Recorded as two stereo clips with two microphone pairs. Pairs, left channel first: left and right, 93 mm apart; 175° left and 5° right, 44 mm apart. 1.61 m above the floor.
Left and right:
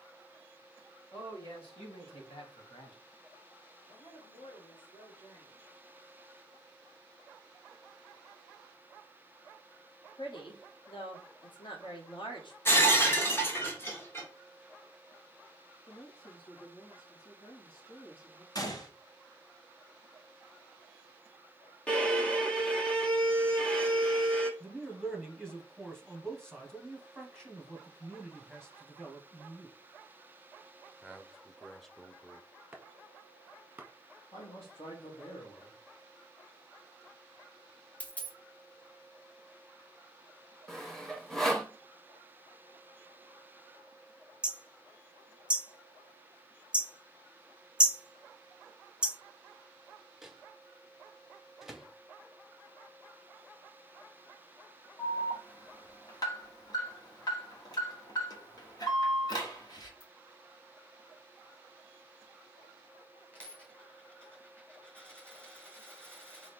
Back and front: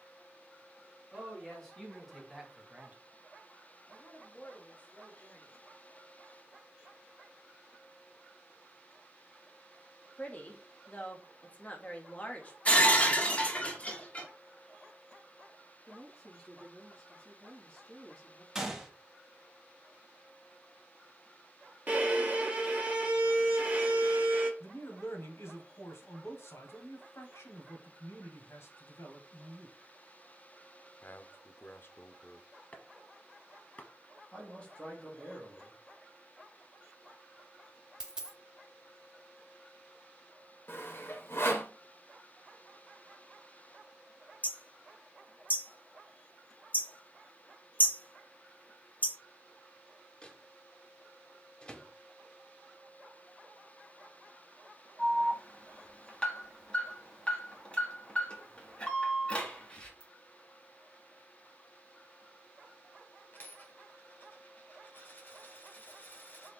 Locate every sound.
1.1 s a man speaking: 95° left, 3 m; by 3.0 s 45° left, 0.9 m
3.9 s a woman speaking: 115° left, 1.7 m
10.2 s a woman speaking: 115° left, 1.2 m
12.7 s breaking glass: 140° left, 1.0 m
15.9 s a woman speaking: 80° left, 2.5 m
18.6 s a gunshot: 70° left, 0.9 m
21.9 s a violin: 15° left, 1.3 m
24.6 s a man speaking: 175° left, 1.3 m
31.0 s a man speaking: straight behind, 0.6 m
32.7 s chopping: 150° right, 0.9 m
34.3 s a man speaking: 110° left, 2.5 m
38.0 s a dropped coin: 40° left, 0.9 m
40.7 s sawing: 175° left, 0.8 m
44.4 s hammering: 160° right, 0.6 m
50.2 s a microwave: 165° right, 0.6 m
55.0 s an alarm: 115° left, 1.2 m
60.0 s a ringtone: 90° left, 3 m
63.3 s a dropped coin: 160° left, 1.7 m